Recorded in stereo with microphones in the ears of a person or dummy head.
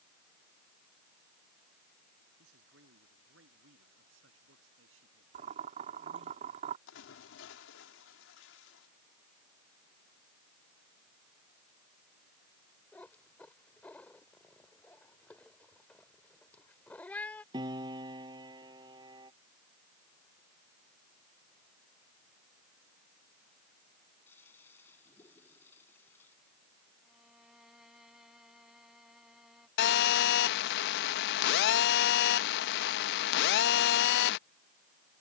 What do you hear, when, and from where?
2.4 s a man speaking: 85° right
5.3 s boiling: 40° right (ahead or behind)
6.9 s a splash: 85° left
12.9 s a cat meowing: 10° left (ahead or behind)
17.5 s a piano: 25° right (ahead or behind)
24.3 s a toilet flushing: 15° left (ahead or behind)
27.0 s a violin: centre (ahead or behind)
29.8 s a phone buzzing: 60° left (ahead or behind)